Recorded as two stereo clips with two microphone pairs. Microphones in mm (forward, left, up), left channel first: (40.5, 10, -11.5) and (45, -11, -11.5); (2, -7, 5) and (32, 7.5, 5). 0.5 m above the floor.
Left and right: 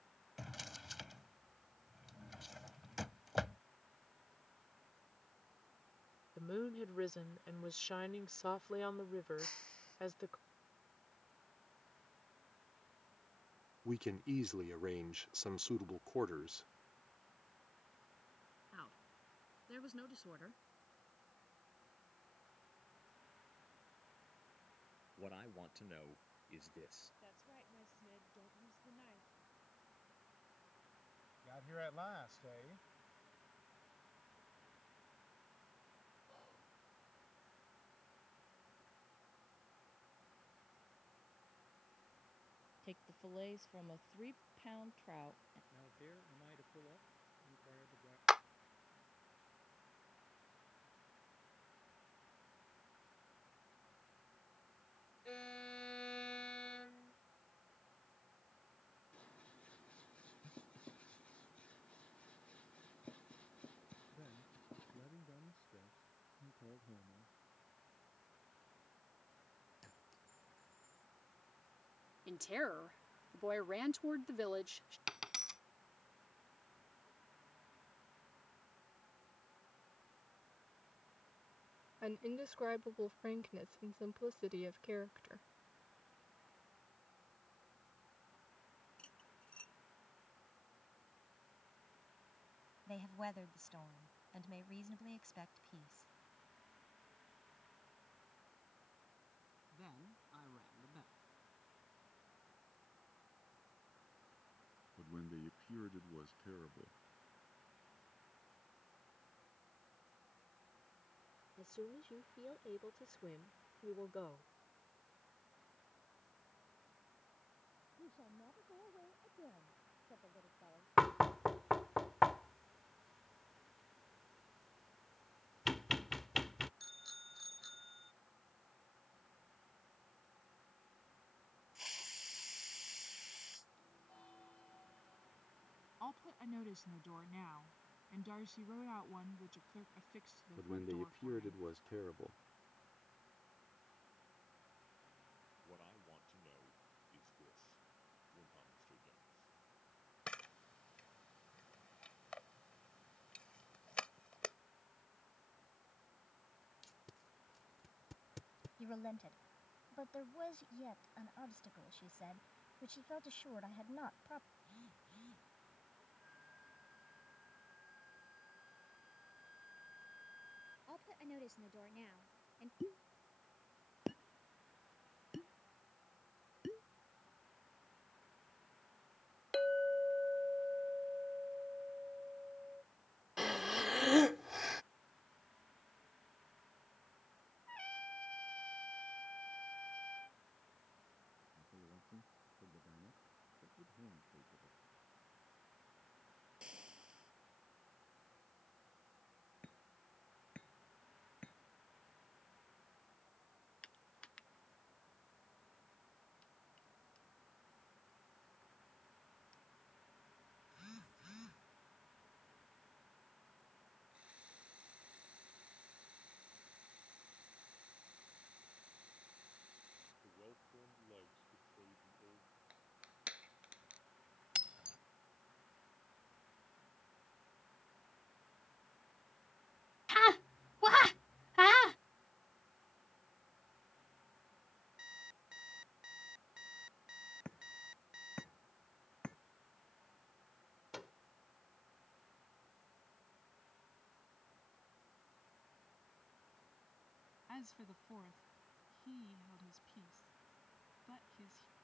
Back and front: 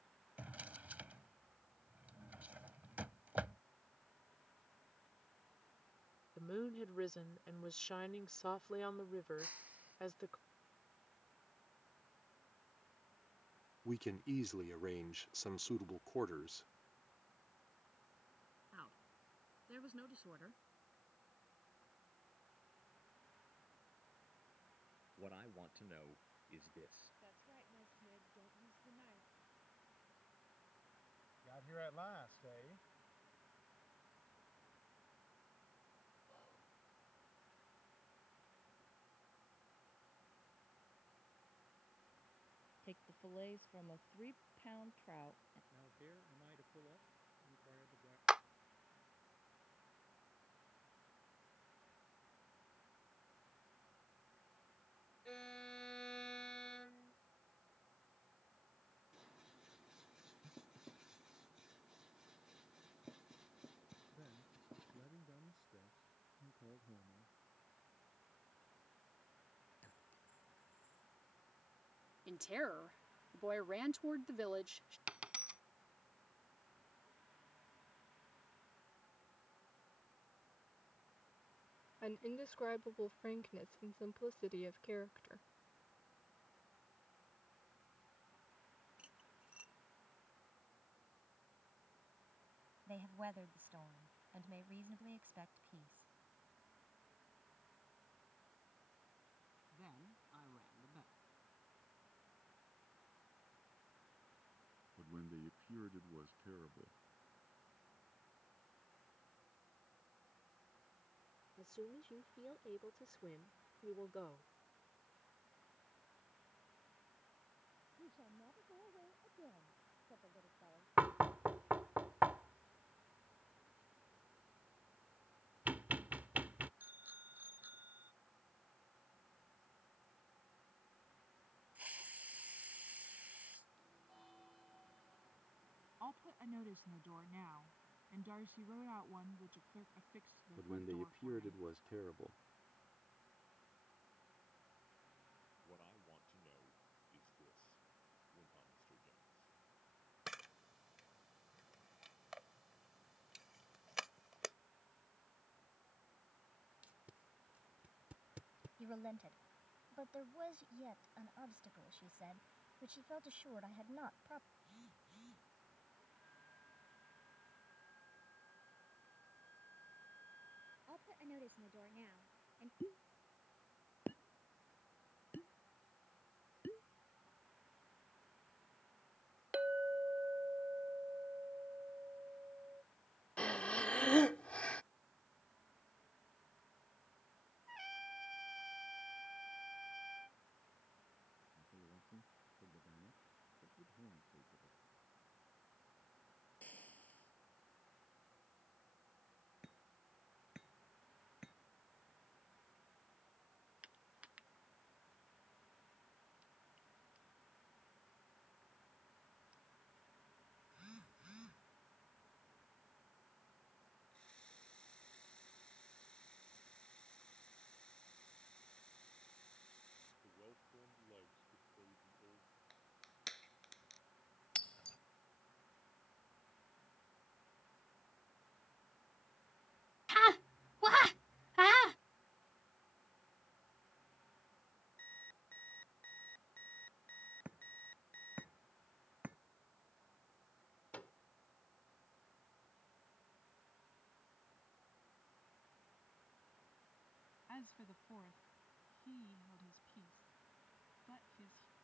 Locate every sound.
0.4 s a drawer: straight ahead
6.4 s a woman speaking: 145° left
9.4 s breaking glass: 65° left
13.8 s a man speaking: 65° right
18.7 s a woman speaking: 20° right
25.2 s a man speaking: 5° right
27.2 s a woman speaking: 35° left
31.4 s a man speaking: straight behind
36.3 s whispering: 165° left
42.8 s a woman speaking: straight behind
45.7 s a man speaking: 55° left
48.3 s a clap: 25° right
55.2 s a violin: 140° left
59.1 s scissors: 100° left
64.1 s a man speaking: 115° left
69.8 s a clink: 175° right
72.3 s a woman speaking: 5° right
75.1 s a dropped coin: 20° right
82.0 s a woman speaking: 110° right
89.0 s cutlery clinking: 80° left
92.9 s a woman speaking: 30° left
99.7 s a man speaking: 25° right
105.0 s a man speaking: 40° left
111.6 s a woman speaking: 140° left
118.0 s a woman speaking: 125° left
121.0 s knocking: 20° left
126.8 s a bicycle bell: 15° left
131.8 s a hiss: 5° right
133.8 s a bell: 120° left
136.0 s a woman speaking: 15° left
140.6 s a man speaking: 25° left
145.6 s a man speaking: 155° left
150.3 s a camera shutter: 105° left
156.8 s tape being pulled: 15° left
158.8 s a woman speaking: 75° left
164.5 s a phone buzzing: 105° left
166.2 s a flute: 135° right
170.9 s a woman speaking: 10° left
172.8 s a pop: 170° right
179.5 s a clink: 35° left
183.4 s breathing: 155° right
187.7 s a trumpet: 115° left
191.5 s a man speaking: 155° right
196.6 s frying: 120° right
199.6 s hammering: 100° left
203.8 s crushing: 75° left
210.6 s a phone buzzing: 25° right
214.1 s a running tap: 90° right
220.2 s a man speaking: 155° left
222.7 s crushing: 75° right
224.6 s breaking glass: 95° right
230.1 s a scream: 105° left
235.0 s an alarm clock: 125° right
237.4 s hammering: 70° left
240.9 s a microwave: 160° right
247.5 s a woman speaking: 175° left